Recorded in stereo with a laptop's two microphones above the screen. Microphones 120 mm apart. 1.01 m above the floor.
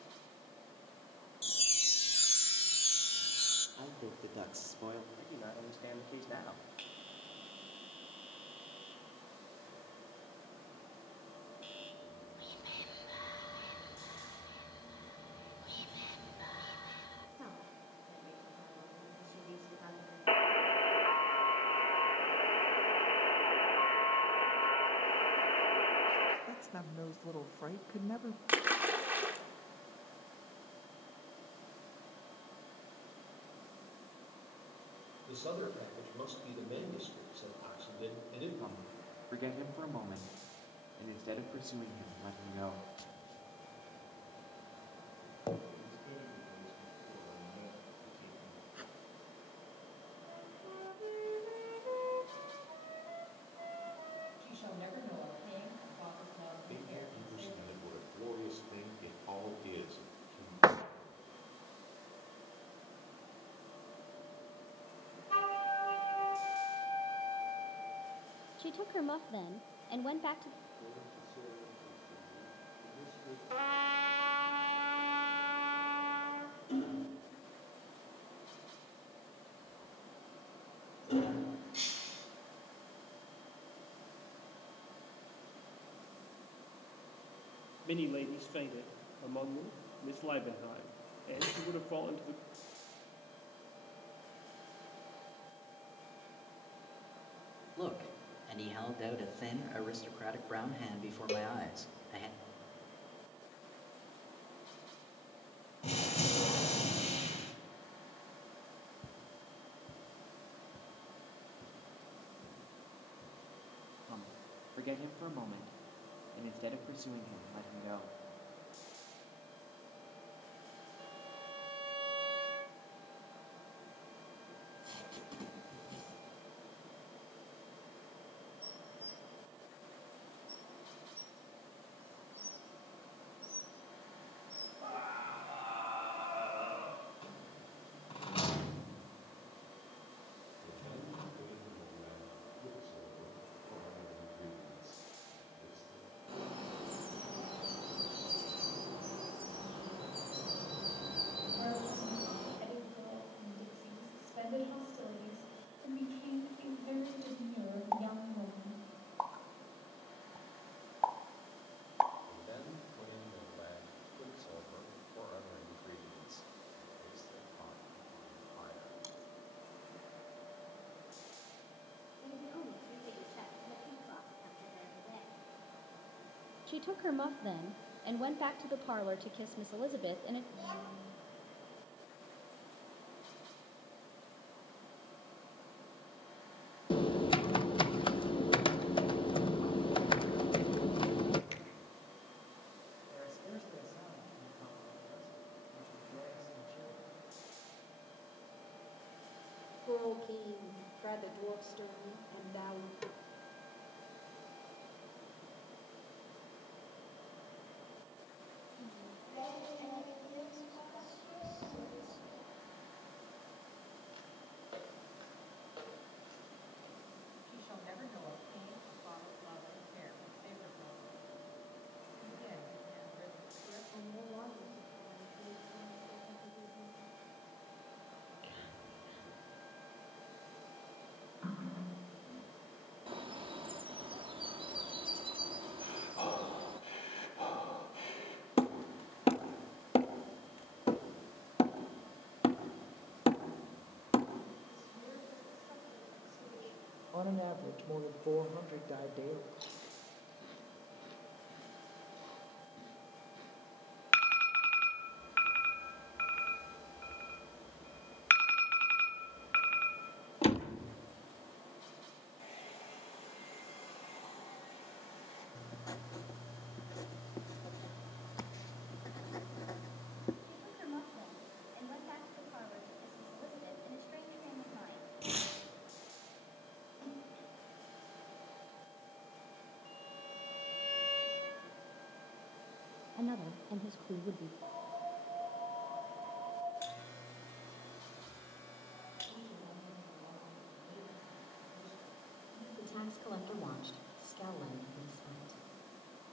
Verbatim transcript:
I think the duck's spoiled. I do not understand the case now. That snub-nosed little fright could never... This other package must be the manuscript, said Oxenden, and it... Come, forget him for a moment, and instead of pursuing him, let him go. She shall never know a pang of father's love. They can't understand what a glorious thing it all is. She took her muff then, and went back to... According to Sarah and the mystery... Many ladies fainted, among them Miss Liebenheim, and she would have fallen to the... Look. And he held out a thin, aristocratic brown hand before my eyes. A hand... Come, forget him for a moment, and instead of pursuing him, let him go. Suspended hostilities and became a very demure young woman. And then put in the lead, quicksilver, or other ingredients, and place the pot upon the fire. You can only receive your checks in the pink closet counter during the day. She took her muff then, and went back to the parlor to kiss Miss Elizabeth in a... Scarcely a sound in your coffee affairs, which is joyous and cheery. Croaking, cried the dwarf sternly, and bowing. She shall never know a pang of father's love unfair and safer from. And again his hand read the correct... I no longer supply those common state necessities. This year was the suffrage exhibition. On an average, more than four hundred died daily. And went back to the parlor to kiss Miss Elizabeth in a strange frame of mind. Another, and his clue would be... Doctor Weinberg and Alana live in secret mystery. The tax collector watched, scowling with spite.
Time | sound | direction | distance
1.4 | a chime | 60° left (ahead or behind) | 0.9 m
3.8 | a man speaking | 65° right (ahead or behind) | 1.9 m
5.1 | a man speaking | 35° left (ahead or behind) | 2 m
6.8 | a bell | 15° right (ahead or behind) | 2.5 m
12.0 | whispering | 35° left (ahead or behind) | 1.2 m
17.4 | a woman speaking | 20° right (ahead or behind) | 9 m
20.3 | a buzzer | 55° left (ahead or behind) | 1.4 m
26.5 | a woman speaking | 25° left (ahead or behind) | 1.3 m
28.5 | a splash | 15° right (ahead or behind) | 2.5 m
35.3 | a man speaking | 80° right | 4.5 m
38.6 | a man speaking | 45° right (ahead or behind) | 1.7 m
43.0 | tapping | 45° left (ahead or behind) | 1.3 m
45.7 | a man speaking | 60° right (ahead or behind) | 8 m
48.7 | a whoosh | 15° right (ahead or behind) | 2 m
50.3 | a flute | 65° right (ahead or behind) | 1.6 m
54.4 | a woman speaking | 85° right | 6.5 m
56.7 | a man speaking | 75° right (ahead or behind) | 3 m
60.6 | a door slam | 35° right (ahead or behind) | 0.5 m
65.3 | a flute | 70° left (ahead or behind) | 2.5 m
68.6 | a woman speaking | 50° left (ahead or behind) | 0.6 m
70.6 | a man speaking | 30° left (ahead or behind) | 2.5 m
73.5 | a trumpet | 70° right (ahead or behind) | 1.2 m
76.7 | hammering | 75° left (ahead or behind) | 3.5 m
81.7 | breaking glass | 65° right (ahead or behind) | 6 m
87.8 | a man speaking | 70° left (ahead or behind) | 1.5 m
91.3 | dripping | 50° right (ahead or behind) | 5 m
97.8 | a man speaking | centre (ahead or behind) | 3 m
101.3 | a cowbell | 65° left (ahead or behind) | 1.1 m
105.8 | an explosion | 80° left | 3 m
109.0 | footsteps | 50° right (ahead or behind) | 1.5 m
114.1 | a man speaking | 55° right (ahead or behind) | 2.0 m
121.0 | a violin | 50° right (ahead or behind) | 0.8 m
124.6 | tape being pulled | 45° right (ahead or behind) | 3.5 m
128.6 | dishes clattering | 20° right (ahead or behind) | 3.5 m
134.8 | a scream | 60° right (ahead or behind) | 7.5 m
137.2 | a rattle | 55° left (ahead or behind) | 4.5 m
140.6 | a man speaking | 75° right (ahead or behind) | 10 m
146.3 | a bird | 60° right (ahead or behind) | 9 m
151.6 | a woman speaking | 85° right | 6 m
157.9 | a pop | 10° right (ahead or behind) | 1.6 m
162.3 | a man speaking | 35° left (ahead or behind) | 4.5 m
169.0 | chewing | 30° right (ahead or behind) | 2.5 m
172.2 | a woman speaking | 30° left (ahead or behind) | 3 m
176.7 | a woman speaking | 45° right (ahead or behind) | 0.9 m
180.5 | a child speaking | 40° right (ahead or behind) | 7 m
186.9 | typing on a keyboard | 50° left (ahead or behind) | 0.7 m
191.5 | a finger snap | 60° left (ahead or behind) | 1.9 m
193.1 | a man speaking | 5° right (ahead or behind) | 6.5 m
199.9 | a woman speaking | 45° left (ahead or behind) | 3 m
203.0 | a snare drum | 5° left (ahead or behind) | 0.9 m
208.8 | singing | 30° left (ahead or behind) | 4.5 m
211.4 | footsteps | 65° right (ahead or behind) | 4.5 m
217.5 | a woman speaking | 15° right (ahead or behind) | 6 m
223.9 | a woman speaking | 15° left (ahead or behind) | 2.5 m
228.1 | whispering | 70° right (ahead or behind) | 7.5 m
231.4 | a running tap | 20° right (ahead or behind) | 8 m
233.1 | a bird | 50° right (ahead or behind) | 0.6 m
235.8 | breathing | 60° left (ahead or behind) | 2.5 m
238.6 | hammering | 60° left (ahead or behind) | 1.4 m
244.7 | a woman speaking | 35° right (ahead or behind) | 6.5 m
247.1 | a woman speaking | 65° right (ahead or behind) | 1.6 m
249.5 | chewing | 45° right (ahead or behind) | 7 m
254.1 | an alarm | 20° left (ahead or behind) | 1.9 m
260.4 | a door slam | 60° left (ahead or behind) | 1.1 m
262.4 | a hair dryer | 65° left (ahead or behind) | 3.5 m
265.6 | writing | 30° left (ahead or behind) | 0.7 m
270.4 | a woman speaking | 20° right (ahead or behind) | 5.5 m
275.2 | tearing paper | 65° right (ahead or behind) | 5 m
277.0 | a splash | 5° right (ahead or behind) | 6 m
279.9 | a violin | 75° right (ahead or behind) | 2.5 m
283.1 | a woman speaking | 45° right (ahead or behind) | 0.7 m
284.6 | an alarm | 55° right (ahead or behind) | 5.5 m
286.8 | a buzzer | 20° left (ahead or behind) | 6 m
289.3 | a woman speaking | 85° right | 7.5 m
292.8 | a woman speaking | 45° left (ahead or behind) | 4.5 m